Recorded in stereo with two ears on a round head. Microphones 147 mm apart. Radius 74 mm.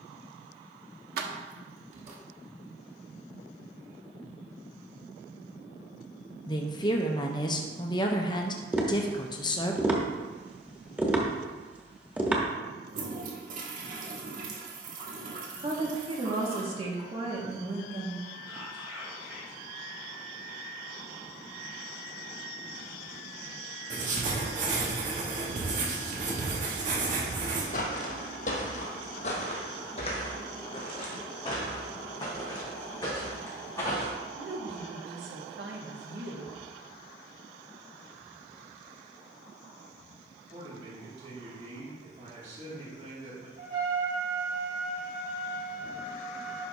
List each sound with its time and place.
1.2 s keys jangling: 60° right (ahead or behind), 0.8 m; by 2.2 s 40° right (ahead or behind), 1.8 m
6.5 s a woman speaking: 25° left (ahead or behind), 0.6 m
8.7 s tapping: 10° right (ahead or behind), 1.0 m
12.9 s a toilet flushing: 55° right (ahead or behind), 1.6 m
15.6 s a woman speaking: 35° right (ahead or behind), 1.7 m
18.5 s whispering: 10° right (ahead or behind), 1.5 m
23.9 s writing: 50° right (ahead or behind), 1.9 m
27.7 s footsteps: 55° left (ahead or behind), 1.5 m; by 34.1 s 20° left (ahead or behind), 3.5 m
34.4 s a woman speaking: 75° right (ahead or behind), 1.8 m
40.5 s a man speaking: 40° right (ahead or behind), 2 m
43.6 s a trumpet: 85° right, 2.5 m